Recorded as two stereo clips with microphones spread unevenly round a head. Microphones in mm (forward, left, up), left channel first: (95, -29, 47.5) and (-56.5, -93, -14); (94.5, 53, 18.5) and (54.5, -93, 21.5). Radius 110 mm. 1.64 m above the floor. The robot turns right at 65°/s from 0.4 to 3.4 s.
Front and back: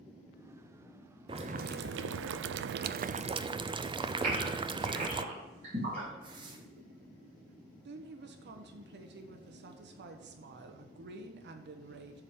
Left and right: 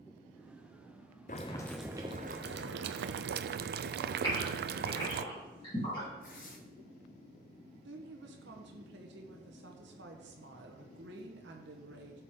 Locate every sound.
1.3 s boiling: 130° left, 0.5 m; by 5.2 s 90° right, 0.5 m
4.2 s a gasp: 145° left, 4 m
6.2 s tearing paper: 130° left, 0.8 m
7.8 s a woman speaking: 135° right, 1.3 m